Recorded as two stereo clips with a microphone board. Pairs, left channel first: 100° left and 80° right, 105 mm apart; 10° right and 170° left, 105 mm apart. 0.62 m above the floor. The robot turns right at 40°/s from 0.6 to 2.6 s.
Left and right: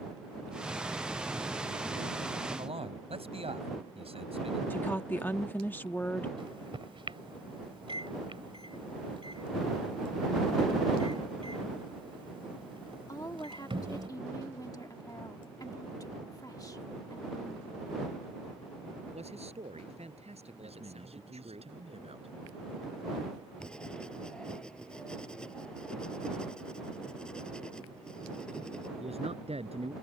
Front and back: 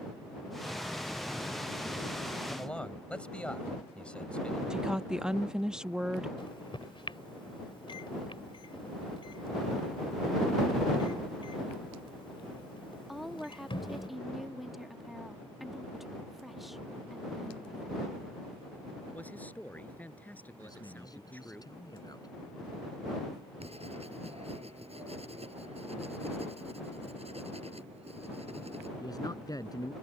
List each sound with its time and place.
2.5 s a man speaking: 95° right; by 4.6 s 90° right
4.7 s a woman speaking: 100° left
6.4 s a microwave: 45° right
13.1 s a woman speaking: 80° left
19.1 s a man speaking: 85° right
20.6 s a man speaking: 65° right
23.6 s writing: 175° right
29.0 s a man speaking: 65° right